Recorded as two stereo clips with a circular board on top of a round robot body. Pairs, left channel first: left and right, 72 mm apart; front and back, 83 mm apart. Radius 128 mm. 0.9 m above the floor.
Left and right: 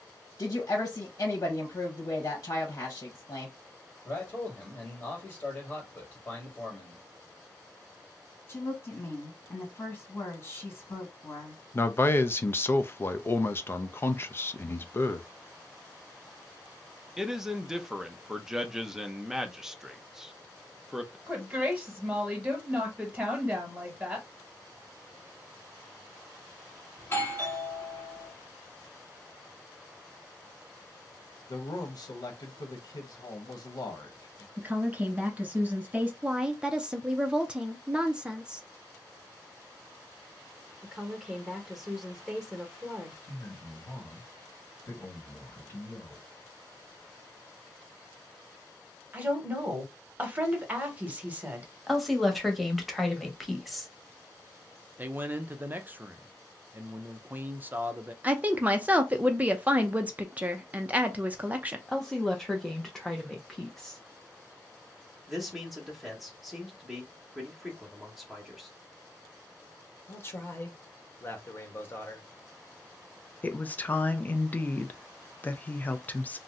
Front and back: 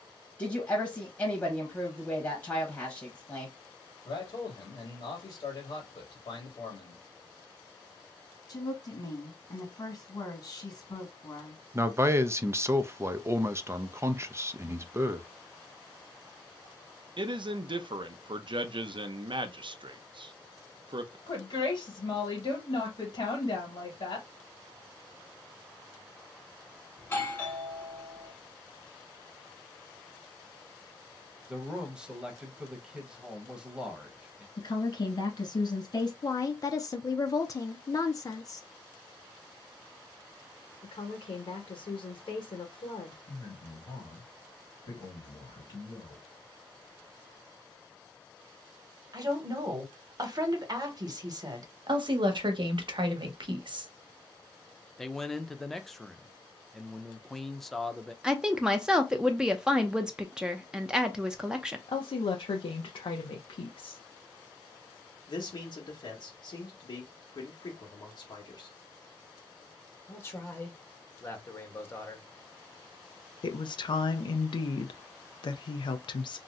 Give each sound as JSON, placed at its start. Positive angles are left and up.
{"t": 0.4, "sound": "a woman speaking", "azimuth_deg": 65, "distance_m": 1.2}
{"t": 4.0, "sound": "a man speaking", "azimuth_deg": 30, "distance_m": 1.4}
{"t": 8.5, "sound": "a woman speaking", "azimuth_deg": 40, "distance_m": 1.7}
{"t": 11.7, "sound": "a man speaking", "azimuth_deg": 135, "distance_m": 0.6}
{"t": 17.2, "sound": "a man speaking", "azimuth_deg": -175, "distance_m": 0.5}
{"t": 21.3, "sound": "a woman speaking", "azimuth_deg": -15, "distance_m": 1.4}
{"t": 27.0, "sound": "a doorbell", "azimuth_deg": 50, "distance_m": 1.9}
{"t": 31.5, "sound": "a man speaking", "azimuth_deg": 100, "distance_m": 1.0}
{"t": 34.6, "sound": "a woman speaking", "azimuth_deg": -20, "distance_m": 1.7}
{"t": 36.2, "sound": "a woman speaking", "azimuth_deg": -20, "distance_m": 0.5}
{"t": 40.8, "sound": "a woman speaking", "azimuth_deg": -10, "distance_m": 1.3}
{"t": 43.3, "sound": "a man speaking", "azimuth_deg": 40, "distance_m": 1.4}
{"t": 49.1, "sound": "a woman speaking", "azimuth_deg": -155, "distance_m": 1.1}
{"t": 51.9, "sound": "a woman speaking", "azimuth_deg": 180, "distance_m": 1.0}
{"t": 55.0, "sound": "a man speaking", "azimuth_deg": -80, "distance_m": 0.7}
{"t": 58.2, "sound": "a woman speaking", "azimuth_deg": -115, "distance_m": 0.6}
{"t": 61.9, "sound": "a woman speaking", "azimuth_deg": 5, "distance_m": 0.6}
{"t": 65.3, "sound": "a man speaking", "azimuth_deg": -5, "distance_m": 1.2}
{"t": 70.1, "sound": "a man speaking", "azimuth_deg": 50, "distance_m": 1.3}
{"t": 73.4, "sound": "a woman speaking", "azimuth_deg": 20, "distance_m": 0.5}